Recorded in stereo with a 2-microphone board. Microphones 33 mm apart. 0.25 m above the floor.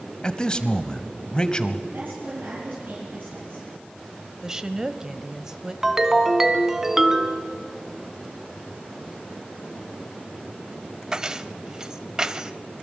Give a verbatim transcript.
At this moment, Rachel... That's when I was being possessed. The Chinook Indians would...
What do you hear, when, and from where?
0.2 s a man speaking: 30° left (ahead or behind), 1.2 m
1.9 s a woman speaking: 70° right (ahead or behind), 6.5 m
4.4 s a woman speaking: 15° right (ahead or behind), 0.9 m
5.8 s a ringtone: 15° right (ahead or behind), 1.1 m
11.1 s keys jangling: 15° right (ahead or behind), 0.6 m